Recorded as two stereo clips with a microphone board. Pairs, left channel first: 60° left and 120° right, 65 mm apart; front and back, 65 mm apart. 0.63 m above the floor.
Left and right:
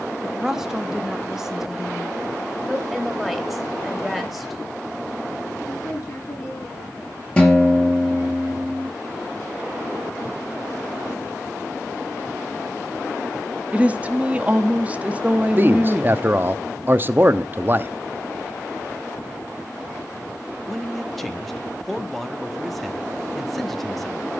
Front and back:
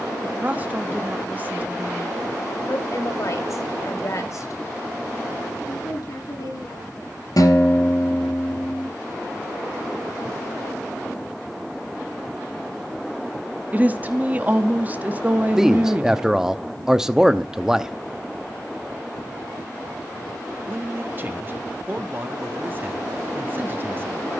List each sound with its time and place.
0.2 s a woman speaking: 165° left, 1.1 m
2.7 s a woman speaking: 30° right, 2.5 m
5.7 s a woman speaking: 20° left, 7.5 m
7.4 s a guitar: 10° right, 2 m
13.7 s a woman speaking: 160° right, 0.8 m
15.6 s a man speaking: 105° right, 0.7 m
20.7 s a man speaking: 145° left, 1.1 m